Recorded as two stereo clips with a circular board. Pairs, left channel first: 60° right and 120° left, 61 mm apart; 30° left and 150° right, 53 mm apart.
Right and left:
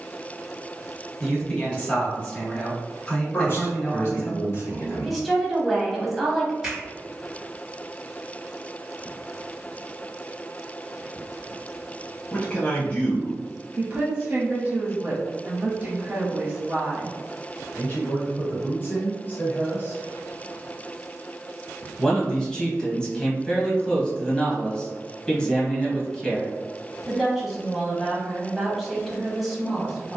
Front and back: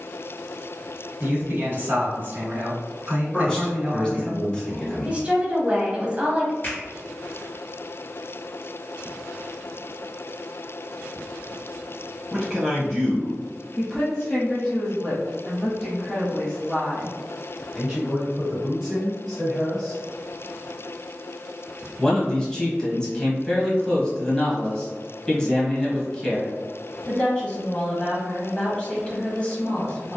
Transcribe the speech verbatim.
The youth began to sob and stammered out, I, I First, hardly know there is the Arthur. old thing in He him. strutted away, and it was all I could. What can I do? He put his finger to his lip and looked incredibly sly. Ain't you going to put the boots in? Said Harris. One of these chieftains came fairly close to the Nautilus, examining it with care. The Duchess knew all about her and vouchsafed to her the smallest part.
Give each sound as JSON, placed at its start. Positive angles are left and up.
{"t": 1.2, "sound": "a man speaking", "azimuth_deg": -115, "distance_m": 1.7}
{"t": 3.3, "sound": "a man speaking", "azimuth_deg": -35, "distance_m": 1.8}
{"t": 5.0, "sound": "a woman speaking", "azimuth_deg": -145, "distance_m": 1.0}
{"t": 6.6, "sound": "a finger snap", "azimuth_deg": 45, "distance_m": 2.0}
{"t": 12.3, "sound": "a man speaking", "azimuth_deg": -40, "distance_m": 1.0}
{"t": 13.8, "sound": "a woman speaking", "azimuth_deg": 95, "distance_m": 1.0}
{"t": 17.8, "sound": "a man speaking", "azimuth_deg": -70, "distance_m": 1.7}
{"t": 22.0, "sound": "a man speaking", "azimuth_deg": -15, "distance_m": 1.1}
{"t": 27.1, "sound": "a woman speaking", "azimuth_deg": 40, "distance_m": 1.2}